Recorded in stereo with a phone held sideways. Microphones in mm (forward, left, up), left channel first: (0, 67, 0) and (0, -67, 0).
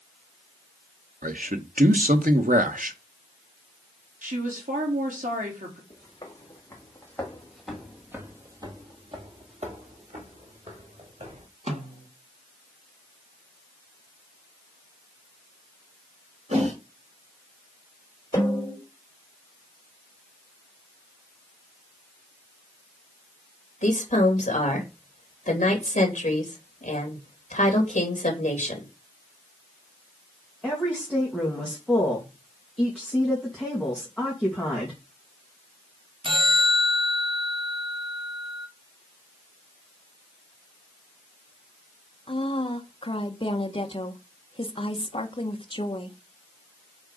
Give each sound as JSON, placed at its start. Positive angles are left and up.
{"t": 1.2, "sound": "a man speaking", "side_deg": -85, "distance_m": 1.0}
{"t": 4.2, "sound": "a woman speaking", "side_deg": -85, "distance_m": 3.0}
{"t": 5.9, "sound": "footsteps", "side_deg": 25, "distance_m": 3.0}
{"t": 11.7, "sound": "a snare drum", "side_deg": -55, "distance_m": 1.3}
{"t": 16.5, "sound": "a whoosh", "side_deg": -60, "distance_m": 2.5}
{"t": 18.3, "sound": "a snare drum", "side_deg": 25, "distance_m": 4.0}
{"t": 23.8, "sound": "a woman speaking", "side_deg": 60, "distance_m": 2.5}
{"t": 30.6, "sound": "a woman speaking", "side_deg": 5, "distance_m": 2.0}
{"t": 36.2, "sound": "a bell", "side_deg": -40, "distance_m": 1.3}
{"t": 42.3, "sound": "a woman speaking", "side_deg": 40, "distance_m": 1.1}